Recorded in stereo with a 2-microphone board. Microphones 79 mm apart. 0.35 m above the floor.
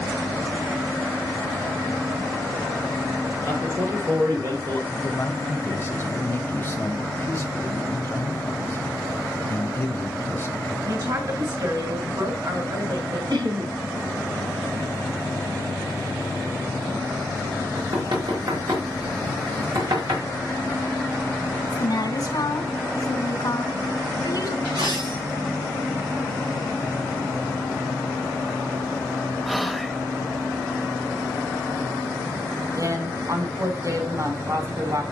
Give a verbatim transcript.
After forty-four eventful life years, it will make you some peaceful and tranquilized and give you peace. The chocolate mysterious both are related. On the fourth day of the month, whilst we walked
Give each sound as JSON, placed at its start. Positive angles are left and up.
{"t": 3.5, "sound": "a man speaking", "side_deg": -30, "distance_m": 5.5}
{"t": 4.9, "sound": "a man speaking", "side_deg": 30, "distance_m": 1.8}
{"t": 10.8, "sound": "a woman speaking", "side_deg": -60, "distance_m": 4.5}
{"t": 13.3, "sound": "laughter", "side_deg": -70, "distance_m": 3.0}
{"t": 17.8, "sound": "knocking", "side_deg": -75, "distance_m": 5.5}
{"t": 21.6, "sound": "a woman speaking", "side_deg": 55, "distance_m": 3.5}
{"t": 24.6, "sound": "a dropped coin", "side_deg": -85, "distance_m": 8.0}
{"t": 29.4, "sound": "whispering", "side_deg": 0, "distance_m": 1.5}
{"t": 32.8, "sound": "a woman speaking", "side_deg": -45, "distance_m": 3.0}